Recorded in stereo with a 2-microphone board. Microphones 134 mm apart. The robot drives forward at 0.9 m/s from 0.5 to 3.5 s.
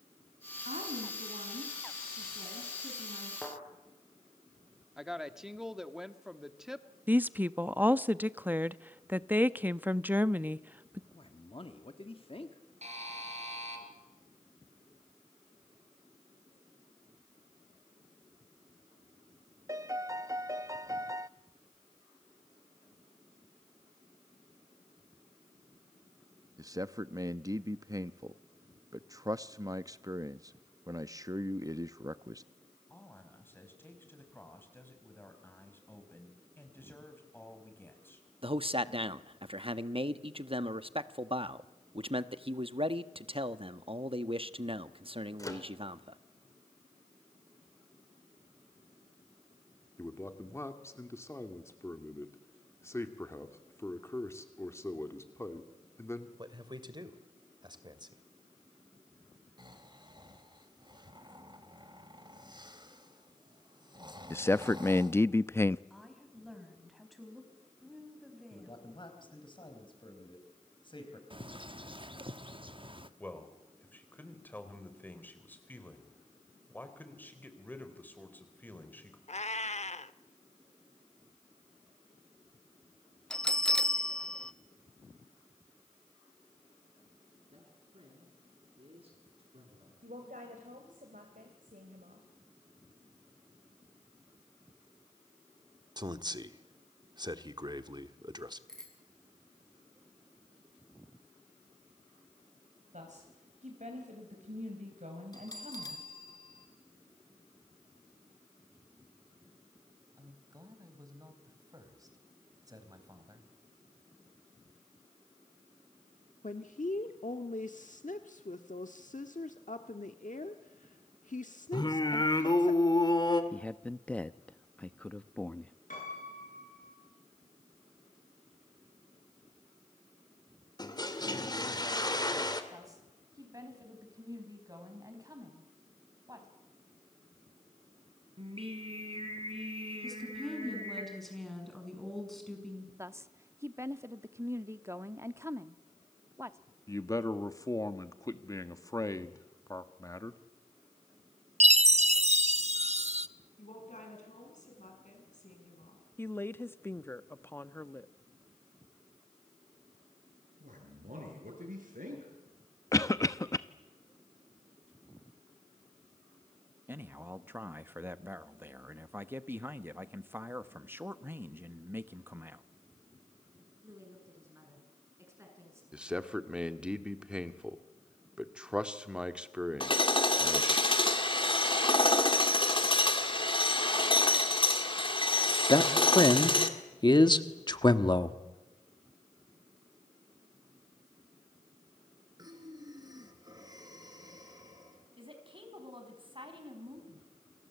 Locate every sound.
0.7 s a woman speaking: 75° right (ahead or behind), 5.5 m; by 3.3 s 55° right (ahead or behind), 6.5 m
3.4 s a thud: centre (ahead or behind), 7.5 m
5.0 s a woman speaking: 5° right (ahead or behind), 1.4 m
7.1 s a woman speaking: 15° right (ahead or behind), 0.6 m
11.1 s a man speaking: 45° left (ahead or behind), 1.4 m
12.8 s a buzzer: 55° right (ahead or behind), 4.5 m
19.7 s a piano: 25° right (ahead or behind), 0.5 m
26.6 s a man speaking: 25° right (ahead or behind), 0.6 m
32.9 s a man speaking: 15° left (ahead or behind), 4 m
38.4 s a man speaking: 40° right (ahead or behind), 1.0 m
45.4 s a microwave: 25° left (ahead or behind), 2.5 m
50.0 s a man speaking: 20° left (ahead or behind), 2.5 m
56.4 s a man speaking: 35° right (ahead or behind), 2.5 m
59.6 s snoring: 35° right (ahead or behind), 2 m
64.3 s a man speaking: 20° left (ahead or behind), 0.5 m
65.9 s a woman speaking: centre (ahead or behind), 5 m
68.5 s a man speaking: 35° left (ahead or behind), 5 m
71.3 s a bird: 40° right (ahead or behind), 0.8 m
73.2 s a man speaking: 15° left (ahead or behind), 4 m
79.3 s a cat meowing: 55° left (ahead or behind), 0.7 m
83.3 s a bell: 5° left (ahead or behind), 0.7 m
87.5 s a man speaking: 50° right (ahead or behind), 8 m
90.0 s a woman speaking: 75° right (ahead or behind), 4 m
96.0 s a man speaking: 30° right (ahead or behind), 1.4 m
98.7 s a bicycle bell: 5° left (ahead or behind), 5 m
102.9 s a woman speaking: 60° right (ahead or behind), 5 m
105.3 s a bell: 30° left (ahead or behind), 3 m
110.2 s a man speaking: 25° right (ahead or behind), 4.5 m
116.4 s a woman speaking: 70° left (ahead or behind), 1.3 m
121.7 s singing: 35° left (ahead or behind), 2 m
123.5 s a man speaking: 10° left (ahead or behind), 0.5 m
125.9 s a piano: 75° left (ahead or behind), 9.5 m
130.8 s a toilet flushing: 30° left (ahead or behind), 2 m
132.7 s a woman speaking: 25° right (ahead or behind), 6 m
138.4 s singing: 45° right (ahead or behind), 4 m
140.0 s a woman speaking: centre (ahead or behind), 6.5 m
143.0 s a woman speaking: 20° right (ahead or behind), 1.0 m
146.9 s a man speaking: 25° left (ahead or behind), 1.3 m
151.6 s a chime: 55° right (ahead or behind), 0.8 m
153.6 s a woman speaking: 65° left (ahead or behind), 8.5 m
156.2 s a woman speaking: 15° left (ahead or behind), 0.9 m
160.6 s a man speaking: 80° right, 9 m
162.9 s a cough: 25° left (ahead or behind), 0.7 m
166.9 s a man speaking: 15° right (ahead or behind), 0.9 m
173.8 s a woman speaking: 20° right (ahead or behind), 8 m
175.9 s a man speaking: 10° right (ahead or behind), 1.5 m
179.8 s hammering: 40° left (ahead or behind), 1.9 m
185.7 s a man speaking: 35° left (ahead or behind), 1.4 m
192.4 s breathing: 30° right (ahead or behind), 4 m
195.2 s a woman speaking: 40° right (ahead or behind), 5 m